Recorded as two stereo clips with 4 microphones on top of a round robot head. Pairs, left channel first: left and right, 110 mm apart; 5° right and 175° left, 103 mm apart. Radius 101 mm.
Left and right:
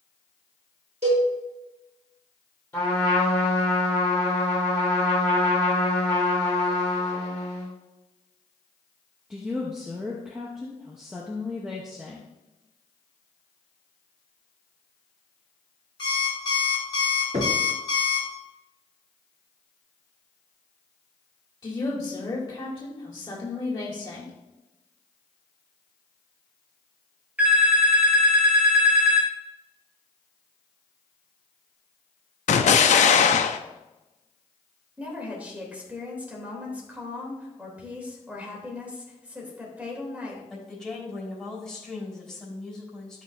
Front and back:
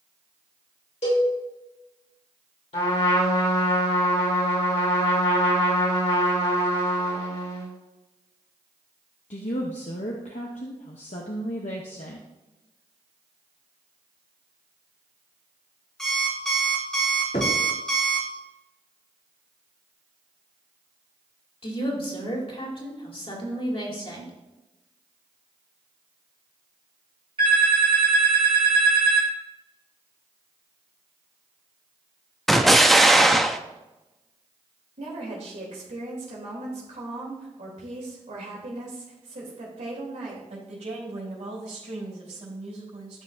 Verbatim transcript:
Do you observe, Captain, how suddenly they sank? Do you observe, Captain, how suddenly they sank? Never had she experienced a moment's calm or peace or happiness since the fatal night. Like the jangling of all the strings of some musical instrument.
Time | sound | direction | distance
1.0 | a cowbell | 45° right | 3 m
2.7 | a trumpet | 20° left | 1.9 m
9.3 | a woman speaking | 10° right | 0.7 m
16.0 | an alarm clock | 75° left | 1.2 m
17.3 | knocking | 45° right | 0.8 m
21.6 | a woman speaking | 30° left | 2.5 m
27.4 | a phone ringing | 155° right | 1.1 m
32.5 | an explosion | 85° left | 0.6 m
35.0 | a woman speaking | 170° right | 3 m
40.5 | a woman speaking | 175° left | 4 m